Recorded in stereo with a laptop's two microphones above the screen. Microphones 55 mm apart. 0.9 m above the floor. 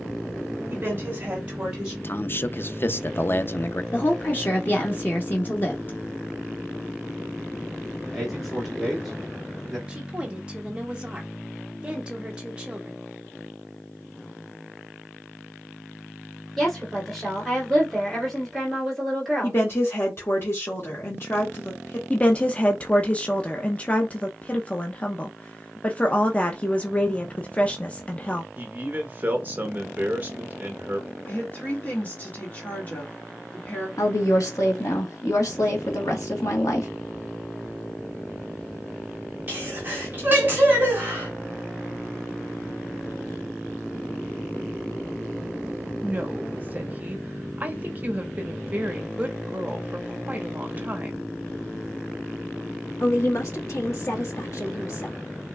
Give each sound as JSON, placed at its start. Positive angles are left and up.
{"t": 0.7, "sound": "a woman speaking", "side_deg": -45, "distance_m": 2.5}
{"t": 2.0, "sound": "a man speaking", "side_deg": 40, "distance_m": 0.5}
{"t": 3.9, "sound": "a woman speaking", "side_deg": 40, "distance_m": 0.8}
{"t": 8.1, "sound": "a man speaking", "side_deg": -5, "distance_m": 2.0}
{"t": 9.9, "sound": "a woman speaking", "side_deg": -20, "distance_m": 0.9}
{"t": 16.6, "sound": "a woman speaking", "side_deg": 0, "distance_m": 2.0}
{"t": 19.4, "sound": "a woman speaking", "side_deg": 50, "distance_m": 1.2}
{"t": 22.1, "sound": "a woman speaking", "side_deg": 25, "distance_m": 0.5}
{"t": 28.6, "sound": "a man speaking", "side_deg": -35, "distance_m": 0.8}
{"t": 31.2, "sound": "a woman speaking", "side_deg": 30, "distance_m": 1.8}
{"t": 34.0, "sound": "a woman speaking", "side_deg": 75, "distance_m": 1.3}
{"t": 39.5, "sound": "a sneeze", "side_deg": -35, "distance_m": 3.0}
{"t": 46.0, "sound": "a woman speaking", "side_deg": -30, "distance_m": 0.8}
{"t": 53.0, "sound": "a woman speaking", "side_deg": 65, "distance_m": 1.4}